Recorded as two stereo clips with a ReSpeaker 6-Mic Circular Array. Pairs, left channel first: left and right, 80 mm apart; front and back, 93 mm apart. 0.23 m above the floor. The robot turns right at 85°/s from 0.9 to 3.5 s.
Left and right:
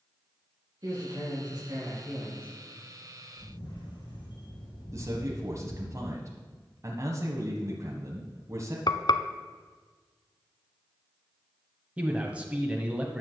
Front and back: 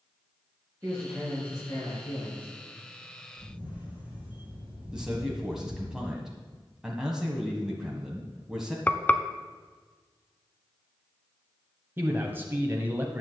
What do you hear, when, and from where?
0.8 s a man speaking: 120° right, 5 m; by 2.5 s 15° left, 5 m
3.4 s a camera shutter: 95° left, 4 m; by 5.9 s 110° left, 4 m
4.9 s a man speaking: 100° right, 1.3 m
8.9 s frying: 70° left, 0.6 m
12.0 s a man speaking: 150° right, 1.0 m